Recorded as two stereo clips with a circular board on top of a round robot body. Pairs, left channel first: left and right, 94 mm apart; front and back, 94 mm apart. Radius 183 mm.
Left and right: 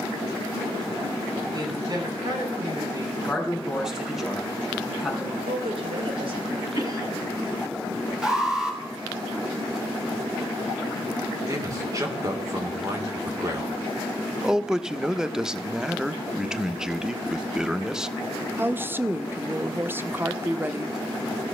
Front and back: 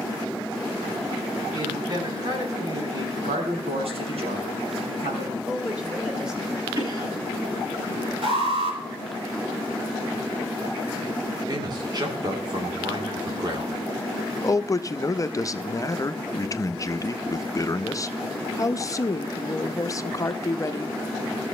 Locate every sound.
1.5 s a man speaking: 135° right, 6.5 m
3.2 s a man speaking: 175° right, 4 m
5.4 s a man speaking: 100° right, 3 m
6.8 s a cough: 135° right, 7 m
8.2 s an alarm: 170° right, 4.5 m
11.5 s a man speaking: 140° right, 2.5 m
14.4 s a man speaking: 10° right, 0.8 m
18.6 s a woman speaking: 35° right, 0.9 m